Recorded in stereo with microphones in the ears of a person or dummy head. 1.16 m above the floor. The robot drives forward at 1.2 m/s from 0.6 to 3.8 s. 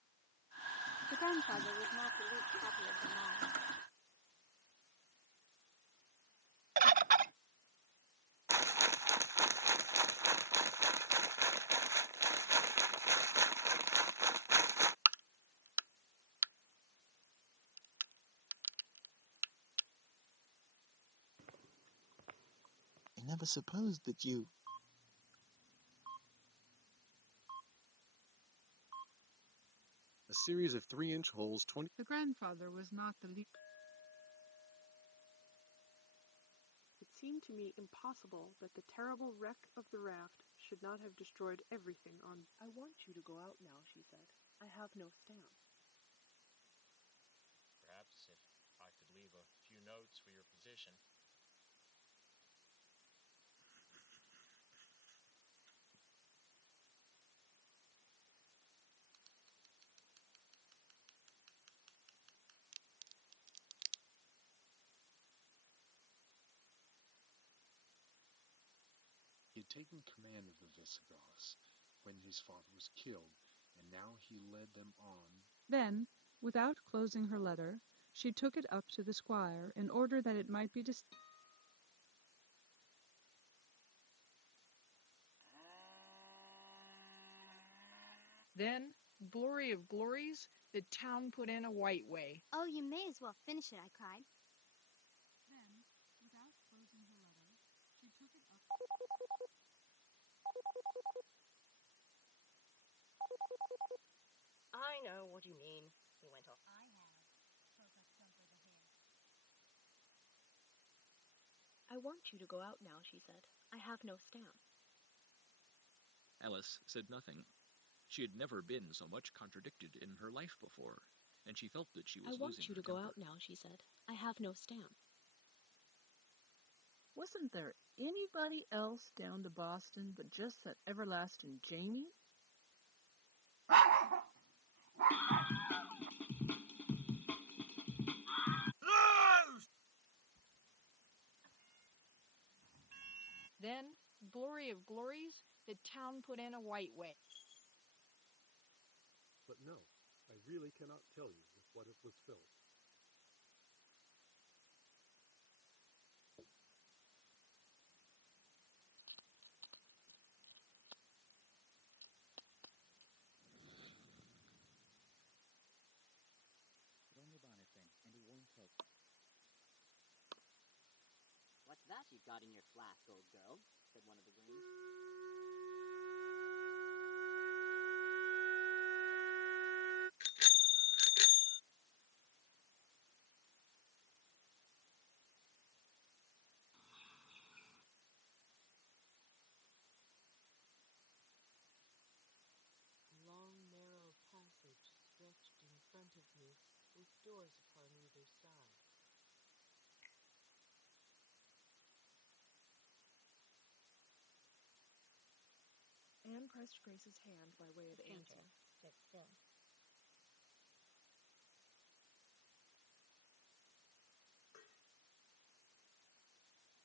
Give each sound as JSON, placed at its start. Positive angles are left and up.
{"t": 1.1, "sound": "a woman speaking", "side_deg": 20}
{"t": 6.8, "sound": "a bird", "side_deg": -35}
{"t": 8.5, "sound": "a rattle", "side_deg": -15}
{"t": 15.1, "sound": "a crack", "side_deg": -15}
{"t": 21.4, "sound": "footsteps", "side_deg": -40}
{"t": 23.2, "sound": "a man speaking", "side_deg": -25}
{"t": 24.7, "sound": "a camera shutter", "side_deg": -25}
{"t": 30.3, "sound": "a man speaking", "side_deg": -15}
{"t": 32.0, "sound": "a woman speaking", "side_deg": -75}
{"t": 33.5, "sound": "a clink", "side_deg": 65}
{"t": 37.0, "sound": "a woman speaking", "side_deg": 80}
{"t": 42.6, "sound": "a woman speaking", "side_deg": 15}
{"t": 47.8, "sound": "a man speaking", "side_deg": -5}
{"t": 53.6, "sound": "crumpling", "side_deg": -55}
{"t": 59.1, "sound": "scissors", "side_deg": -90}
{"t": 62.7, "sound": "a crack", "side_deg": -75}
{"t": 69.5, "sound": "a man speaking", "side_deg": -30}
{"t": 75.7, "sound": "a woman speaking", "side_deg": -60}
{"t": 81.1, "sound": "a guitar", "side_deg": 30}
{"t": 85.4, "sound": "a blender", "side_deg": -10}
{"t": 88.5, "sound": "a woman speaking", "side_deg": 45}
{"t": 92.5, "sound": "a woman speaking", "side_deg": 15}
{"t": 95.5, "sound": "a woman speaking", "side_deg": -70}
{"t": 98.7, "sound": "a phone ringing", "side_deg": -35}
{"t": 104.7, "sound": "a woman speaking", "side_deg": 15}
{"t": 106.7, "sound": "a woman speaking", "side_deg": -65}
{"t": 111.9, "sound": "a woman speaking", "side_deg": 10}
{"t": 116.4, "sound": "a man speaking", "side_deg": -65}
{"t": 122.2, "sound": "a woman speaking", "side_deg": 30}
{"t": 127.2, "sound": "a woman speaking", "side_deg": -20}
{"t": 133.7, "sound": "a dog barking", "side_deg": -55}
{"t": 135.1, "sound": "a scream", "side_deg": 10}
{"t": 138.8, "sound": "a shout", "side_deg": -85}
{"t": 140.4, "sound": "a sliding door", "side_deg": -55}
{"t": 143.6, "sound": "a woman speaking", "side_deg": -5}
{"t": 147.2, "sound": "keys jangling", "side_deg": 45}
{"t": 149.5, "sound": "a man speaking", "side_deg": -60}
{"t": 156.4, "sound": "a dropped coin", "side_deg": -10}
{"t": 163.3, "sound": "a whoosh", "side_deg": -30}
{"t": 167.1, "sound": "a man speaking", "side_deg": 0}
{"t": 168.8, "sound": "chopping", "side_deg": -85}
{"t": 171.7, "sound": "a man speaking", "side_deg": 30}
{"t": 174.5, "sound": "a flute", "side_deg": -65}
{"t": 180.2, "sound": "a bicycle bell", "side_deg": 40}
{"t": 186.7, "sound": "a bird", "side_deg": -5}
{"t": 193.1, "sound": "a woman speaking", "side_deg": -25}
{"t": 200.0, "sound": "a finger snap", "side_deg": 15}
{"t": 206.2, "sound": "a woman speaking", "side_deg": 60}
{"t": 207.9, "sound": "a woman speaking", "side_deg": -35}
{"t": 214.5, "sound": "dishes clattering", "side_deg": 45}